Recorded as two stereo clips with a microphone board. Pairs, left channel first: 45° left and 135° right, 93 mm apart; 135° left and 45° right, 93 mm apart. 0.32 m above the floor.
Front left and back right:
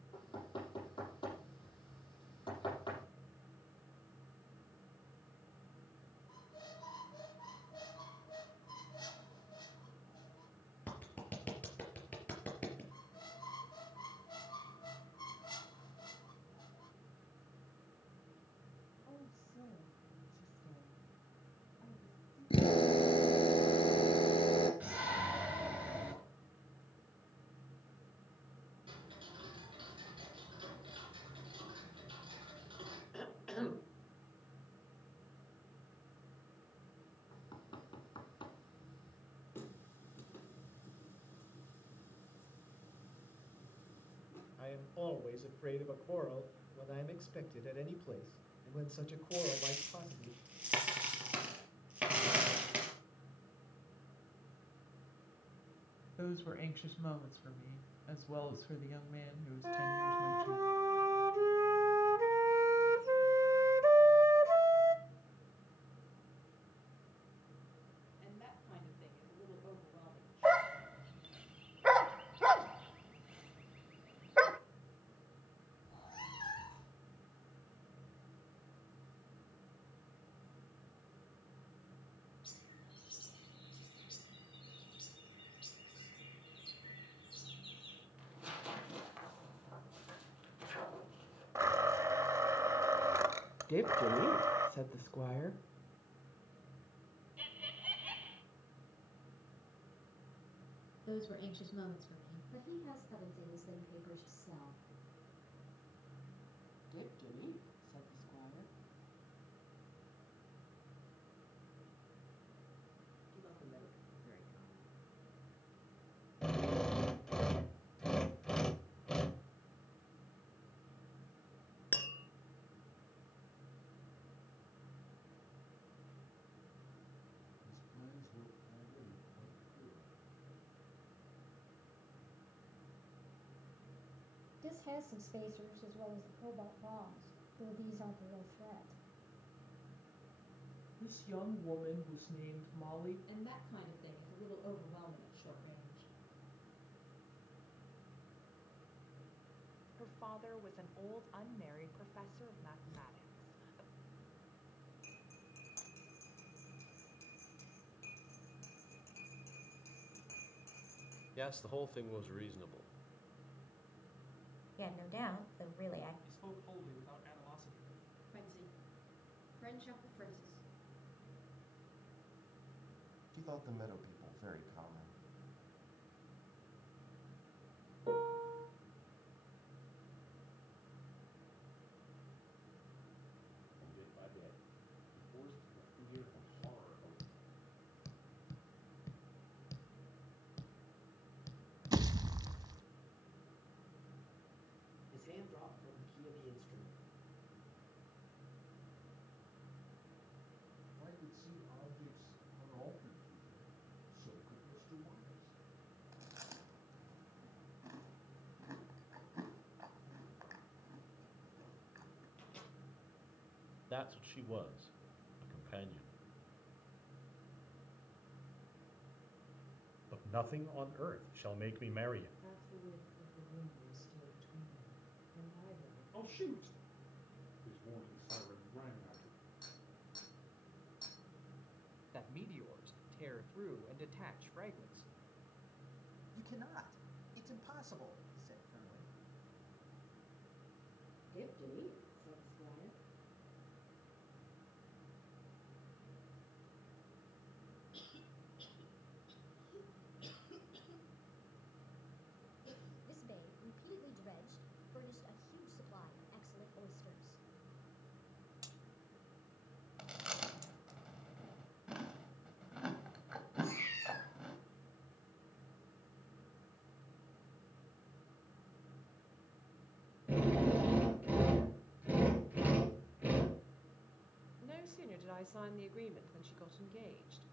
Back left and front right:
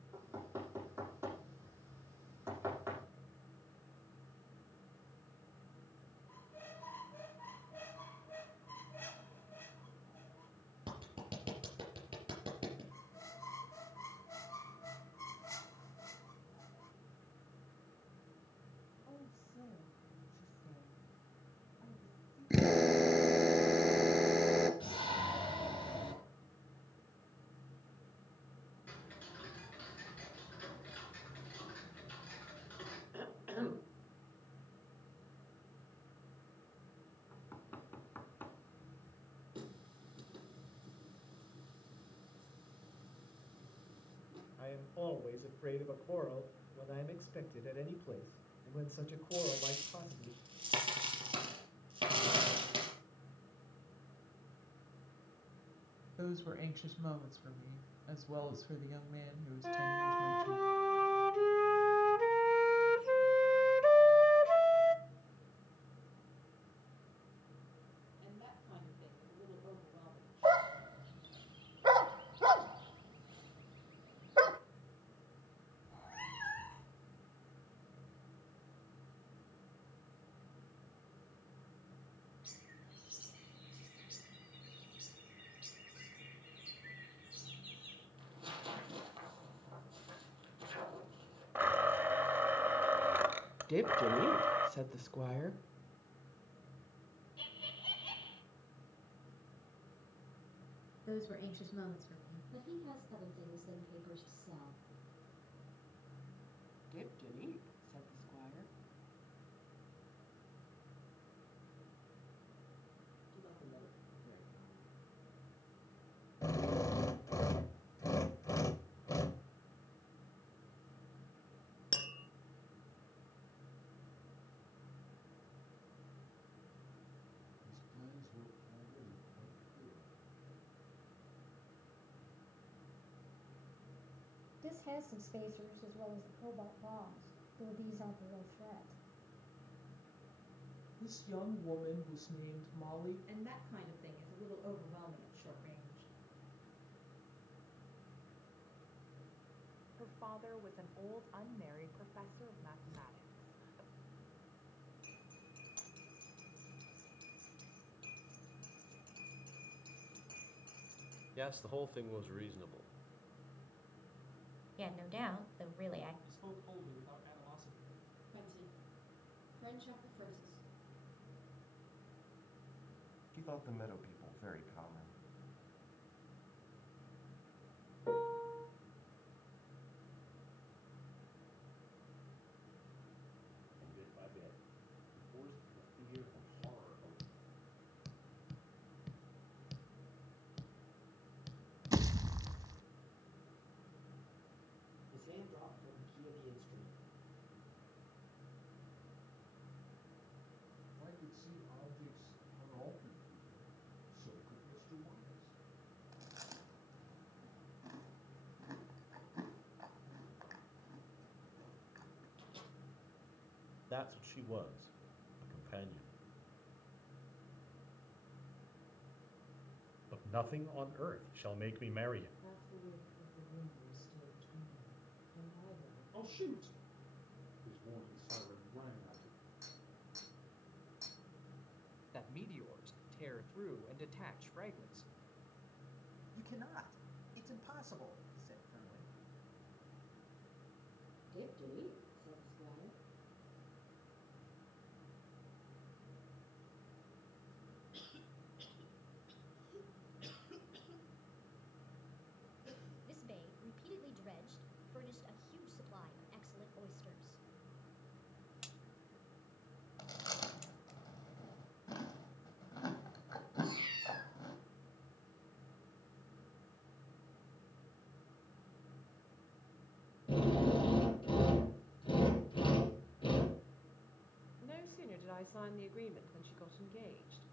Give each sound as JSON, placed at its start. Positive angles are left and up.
{"t": 0.1, "sound": "knocking", "azimuth_deg": 15, "distance_m": 7.0}
{"t": 6.3, "sound": "a squeak", "azimuth_deg": 70, "distance_m": 1.4}
{"t": 10.9, "sound": "a clap", "azimuth_deg": -30, "distance_m": 5.0}
{"t": 12.9, "sound": "a squeak", "azimuth_deg": 80, "distance_m": 0.6}
{"t": 19.1, "sound": "a woman speaking", "azimuth_deg": 85, "distance_m": 1.9}
{"t": 22.5, "sound": "a drill", "azimuth_deg": 40, "distance_m": 2.5}
{"t": 24.8, "sound": "a shout", "azimuth_deg": 150, "distance_m": 5.5}
{"t": 28.9, "sound": "ticking", "azimuth_deg": -155, "distance_m": 4.0}
{"t": 33.1, "sound": "a cough", "azimuth_deg": -30, "distance_m": 0.9}
{"t": 37.3, "sound": "knocking", "azimuth_deg": 65, "distance_m": 1.9}
{"t": 39.5, "sound": "a running tap", "azimuth_deg": -20, "distance_m": 7.0}
{"t": 44.6, "sound": "a man speaking", "azimuth_deg": 105, "distance_m": 1.6}
{"t": 49.3, "sound": "a dropped coin", "azimuth_deg": -60, "distance_m": 3.5}
{"t": 56.2, "sound": "a woman speaking", "azimuth_deg": -10, "distance_m": 1.5}
{"t": 59.6, "sound": "a flute", "azimuth_deg": -120, "distance_m": 0.9}
{"t": 68.2, "sound": "a woman speaking", "azimuth_deg": -35, "distance_m": 7.5}
{"t": 70.4, "sound": "a dog barking", "azimuth_deg": -60, "distance_m": 0.5}
{"t": 75.8, "sound": "a cat meowing", "azimuth_deg": 65, "distance_m": 1.1}
{"t": 82.4, "sound": "a bird", "azimuth_deg": 25, "distance_m": 6.0}
{"t": 88.2, "sound": "tearing paper", "azimuth_deg": -60, "distance_m": 4.0}
{"t": 91.5, "sound": "a blender", "azimuth_deg": -100, "distance_m": 0.7}
{"t": 93.7, "sound": "a woman speaking", "azimuth_deg": 40, "distance_m": 1.2}
{"t": 97.4, "sound": "laughter", "azimuth_deg": 150, "distance_m": 2.0}
{"t": 101.1, "sound": "a woman speaking", "azimuth_deg": 75, "distance_m": 4.0}
{"t": 102.5, "sound": "a woman speaking", "azimuth_deg": -15, "distance_m": 4.5}
{"t": 106.9, "sound": "a woman speaking", "azimuth_deg": 60, "distance_m": 2.5}
{"t": 113.3, "sound": "a man speaking", "azimuth_deg": 115, "distance_m": 5.5}
{"t": 116.4, "sound": "a drill", "azimuth_deg": 125, "distance_m": 0.7}
{"t": 121.9, "sound": "tapping", "azimuth_deg": 115, "distance_m": 2.0}
{"t": 127.6, "sound": "a man speaking", "azimuth_deg": -5, "distance_m": 2.5}
{"t": 134.6, "sound": "a woman speaking", "azimuth_deg": -95, "distance_m": 1.3}
{"t": 141.0, "sound": "a woman speaking", "azimuth_deg": 105, "distance_m": 1.9}
{"t": 143.3, "sound": "a woman speaking", "azimuth_deg": 15, "distance_m": 6.0}
{"t": 150.0, "sound": "a woman speaking", "azimuth_deg": -35, "distance_m": 1.1}
{"t": 152.8, "sound": "tearing paper", "azimuth_deg": 0, "distance_m": 3.5}
{"t": 155.0, "sound": "cutlery clinking", "azimuth_deg": -15, "distance_m": 7.0}
{"t": 161.4, "sound": "a man speaking", "azimuth_deg": -10, "distance_m": 0.9}
{"t": 164.8, "sound": "a woman speaking", "azimuth_deg": 25, "distance_m": 1.7}
{"t": 166.2, "sound": "a man speaking", "azimuth_deg": -35, "distance_m": 2.5}
{"t": 168.3, "sound": "a woman speaking", "azimuth_deg": -30, "distance_m": 6.0}
{"t": 173.3, "sound": "a man speaking", "azimuth_deg": -165, "distance_m": 1.5}
{"t": 178.1, "sound": "a piano", "azimuth_deg": -160, "distance_m": 3.5}
{"t": 183.8, "sound": "a man speaking", "azimuth_deg": 10, "distance_m": 8.0}
{"t": 186.2, "sound": "tapping", "azimuth_deg": 45, "distance_m": 1.2}
{"t": 191.9, "sound": "a pop", "azimuth_deg": -95, "distance_m": 0.5}
{"t": 195.1, "sound": "a man speaking", "azimuth_deg": -45, "distance_m": 7.0}
{"t": 200.9, "sound": "a man speaking", "azimuth_deg": -85, "distance_m": 2.0}
{"t": 206.1, "sound": "chewing", "azimuth_deg": -85, "distance_m": 2.0}
{"t": 212.4, "sound": "a microwave", "azimuth_deg": -35, "distance_m": 5.5}
{"t": 213.9, "sound": "a man speaking", "azimuth_deg": -75, "distance_m": 1.1}
{"t": 220.1, "sound": "a man speaking", "azimuth_deg": -95, "distance_m": 1.1}
{"t": 222.4, "sound": "a woman speaking", "azimuth_deg": 130, "distance_m": 6.0}
{"t": 226.1, "sound": "a man speaking", "azimuth_deg": -25, "distance_m": 7.0}
{"t": 228.3, "sound": "a clink", "azimuth_deg": 10, "distance_m": 8.5}
{"t": 232.1, "sound": "a man speaking", "azimuth_deg": -165, "distance_m": 1.0}
{"t": 236.3, "sound": "a man speaking", "azimuth_deg": -95, "distance_m": 2.0}
{"t": 241.3, "sound": "a woman speaking", "azimuth_deg": -20, "distance_m": 7.0}
{"t": 247.9, "sound": "a cough", "azimuth_deg": 25, "distance_m": 4.0}
{"t": 253.1, "sound": "a woman speaking", "azimuth_deg": 35, "distance_m": 1.2}
{"t": 258.6, "sound": "a crack", "azimuth_deg": -125, "distance_m": 1.3}
{"t": 260.0, "sound": "chewing", "azimuth_deg": 145, "distance_m": 2.0}
{"t": 263.6, "sound": "a cat meowing", "azimuth_deg": -15, "distance_m": 3.0}
{"t": 270.3, "sound": "a drill", "azimuth_deg": 155, "distance_m": 5.0}
{"t": 274.6, "sound": "a woman speaking", "azimuth_deg": 165, "distance_m": 0.9}